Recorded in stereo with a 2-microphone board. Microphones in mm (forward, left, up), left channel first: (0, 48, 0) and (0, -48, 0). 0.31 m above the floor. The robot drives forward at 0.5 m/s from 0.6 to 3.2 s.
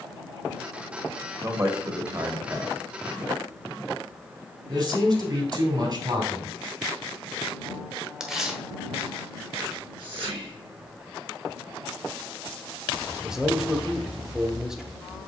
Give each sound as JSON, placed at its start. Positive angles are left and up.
{"t": 1.4, "sound": "a man speaking", "side_deg": -25, "distance_m": 1.1}
{"t": 4.7, "sound": "a man speaking", "side_deg": -45, "distance_m": 2.5}
{"t": 8.2, "sound": "tearing paper", "side_deg": -5, "distance_m": 1.1}
{"t": 9.6, "sound": "whispering", "side_deg": -55, "distance_m": 3.0}
{"t": 13.2, "sound": "a man speaking", "side_deg": -5, "distance_m": 1.1}